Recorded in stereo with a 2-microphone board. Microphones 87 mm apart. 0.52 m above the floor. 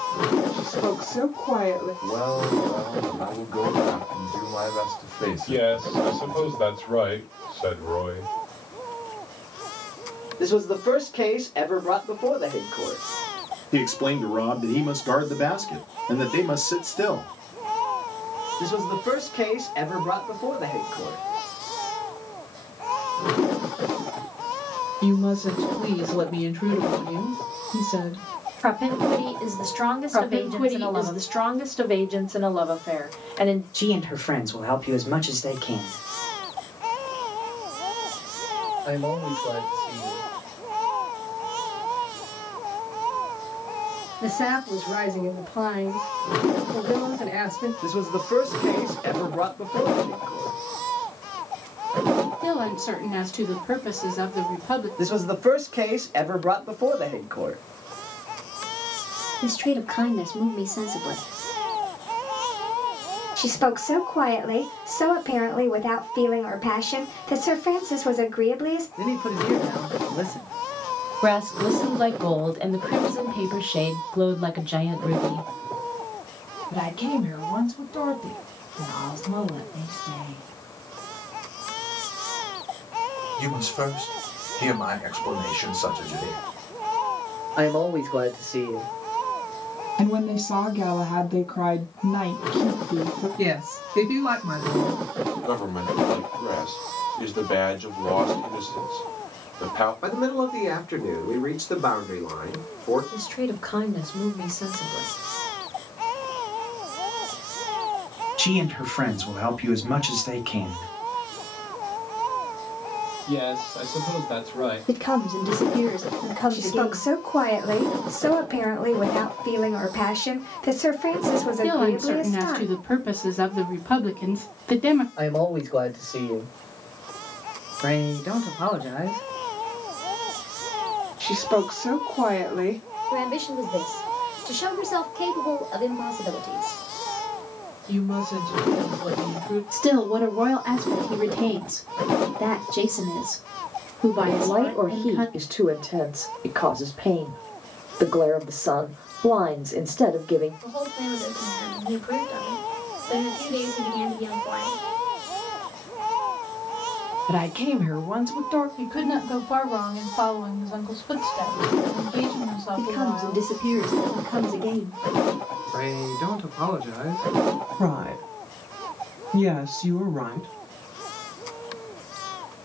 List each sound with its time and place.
0.5 s a woman speaking: 50° left (ahead or behind), 1.1 m
2.0 s a man speaking: 50° left (ahead or behind), 1.8 m
5.5 s a man speaking: 60° left (ahead or behind), 2 m
10.4 s a man speaking: 50° left (ahead or behind), 1.2 m
13.7 s a man speaking: 35° left (ahead or behind), 1.1 m
18.6 s a man speaking: 40° left (ahead or behind), 1.7 m
25.0 s a woman speaking: 30° left (ahead or behind), 1.7 m
28.6 s a woman speaking: 5° right (ahead or behind), 1.1 m
30.1 s a woman speaking: 5° right (ahead or behind), 1.0 m
33.7 s a man speaking: 40° left (ahead or behind), 1.5 m
38.8 s a man speaking: 40° left (ahead or behind), 2 m
44.2 s a woman speaking: 55° left (ahead or behind), 2 m
47.8 s a man speaking: 30° left (ahead or behind), 0.8 m
52.4 s a woman speaking: 35° left (ahead or behind), 1.1 m
55.0 s a man speaking: 35° right (ahead or behind), 0.8 m
59.4 s a woman speaking: 25° left (ahead or behind), 1.2 m
63.4 s a woman speaking: 40° left (ahead or behind), 1.2 m
69.0 s a man speaking: 30° left (ahead or behind), 0.7 m
71.2 s a woman speaking: 10° right (ahead or behind), 0.9 m
76.7 s a woman speaking: 65° left (ahead or behind), 2.5 m
83.4 s a man speaking: 40° left (ahead or behind), 1.9 m
87.6 s a man speaking: 20° right (ahead or behind), 1.1 m
90.0 s a woman speaking: 70° left (ahead or behind), 2.5 m
93.4 s a woman speaking: 25° right (ahead or behind), 0.9 m
95.5 s a man speaking: 70° left (ahead or behind), 1.8 m
100.0 s a man speaking: 40° left (ahead or behind), 1.7 m
103.1 s a woman speaking: 40° left (ahead or behind), 1.9 m
108.4 s a man speaking: centre (ahead or behind), 1.3 m
113.3 s a man speaking: 60° left (ahead or behind), 1.6 m
114.9 s a woman speaking: 45° left (ahead or behind), 1.3 m
116.5 s a woman speaking: 35° left (ahead or behind), 1.0 m
121.6 s a woman speaking: 20° left (ahead or behind), 0.8 m
125.2 s a man speaking: 45° left (ahead or behind), 1.9 m
127.8 s a man speaking: 25° left (ahead or behind), 0.7 m
131.2 s a woman speaking: 5° left (ahead or behind), 1.1 m
133.1 s a woman speaking: 35° left (ahead or behind), 1.5 m
137.9 s a woman speaking: 40° left (ahead or behind), 1.9 m
139.7 s a woman speaking: 20° right (ahead or behind), 0.8 m
144.3 s a woman speaking: 20° right (ahead or behind), 0.8 m
150.6 s a woman speaking: 45° left (ahead or behind), 1.7 m
157.3 s a woman speaking: 15° right (ahead or behind), 0.7 m
158.8 s a woman speaking: 60° left (ahead or behind), 2 m
162.8 s a woman speaking: 35° right (ahead or behind), 1.2 m
165.7 s a man speaking: 15° right (ahead or behind), 1.0 m
167.8 s a woman speaking: 20° right (ahead or behind), 0.9 m